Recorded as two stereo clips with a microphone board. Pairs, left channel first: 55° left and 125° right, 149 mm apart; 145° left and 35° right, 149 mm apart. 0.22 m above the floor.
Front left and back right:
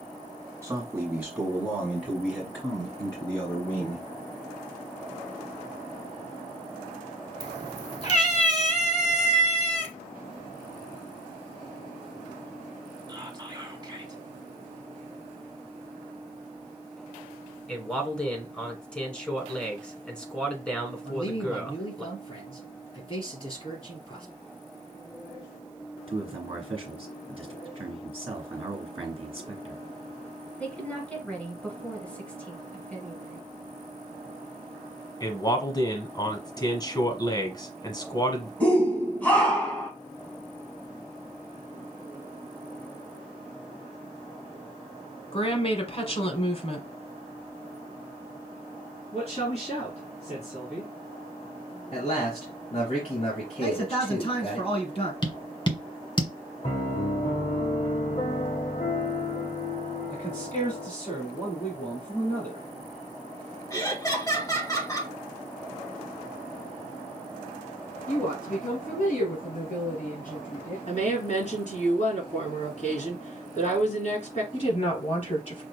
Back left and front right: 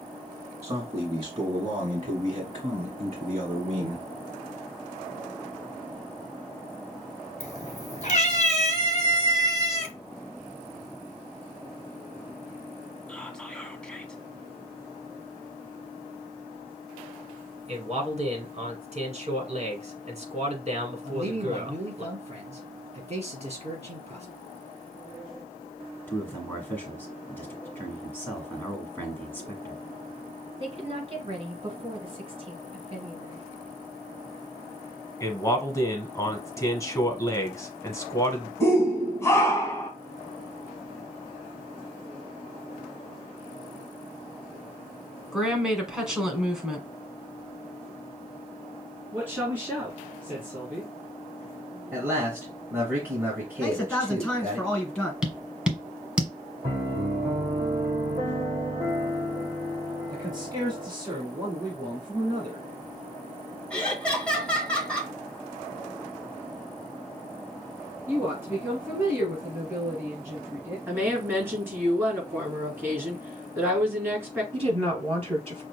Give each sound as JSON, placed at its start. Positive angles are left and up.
{"t": 0.6, "sound": "a man speaking", "azimuth_deg": -75, "distance_m": 1.4}
{"t": 7.4, "sound": "a cat meowing", "azimuth_deg": 175, "distance_m": 1.2}
{"t": 13.1, "sound": "whispering", "azimuth_deg": -135, "distance_m": 1.2}
{"t": 17.7, "sound": "a man speaking", "azimuth_deg": -25, "distance_m": 1.6}
{"t": 21.0, "sound": "a man speaking", "azimuth_deg": 5, "distance_m": 3.0}
{"t": 26.1, "sound": "a man speaking", "azimuth_deg": -145, "distance_m": 1.6}
{"t": 30.6, "sound": "a woman speaking", "azimuth_deg": -20, "distance_m": 2.0}
{"t": 35.2, "sound": "a man speaking", "azimuth_deg": 95, "distance_m": 1.1}
{"t": 38.6, "sound": "a shout", "azimuth_deg": 115, "distance_m": 1.5}
{"t": 45.3, "sound": "a woman speaking", "azimuth_deg": 50, "distance_m": 1.4}
{"t": 49.1, "sound": "a man speaking", "azimuth_deg": 40, "distance_m": 2.5}
{"t": 51.9, "sound": "a man speaking", "azimuth_deg": 35, "distance_m": 2.0}
{"t": 53.6, "sound": "a man speaking", "azimuth_deg": 65, "distance_m": 1.9}
{"t": 55.2, "sound": "tapping", "azimuth_deg": 45, "distance_m": 1.3}
{"t": 56.6, "sound": "a piano", "azimuth_deg": 10, "distance_m": 2.5}
{"t": 60.1, "sound": "a man speaking", "azimuth_deg": 25, "distance_m": 2.0}
{"t": 63.7, "sound": "laughter", "azimuth_deg": 75, "distance_m": 1.6}
{"t": 68.1, "sound": "a woman speaking", "azimuth_deg": 40, "distance_m": 3.0}
{"t": 70.9, "sound": "a woman speaking", "azimuth_deg": 40, "distance_m": 3.0}
{"t": 74.5, "sound": "a woman speaking", "azimuth_deg": 15, "distance_m": 3.5}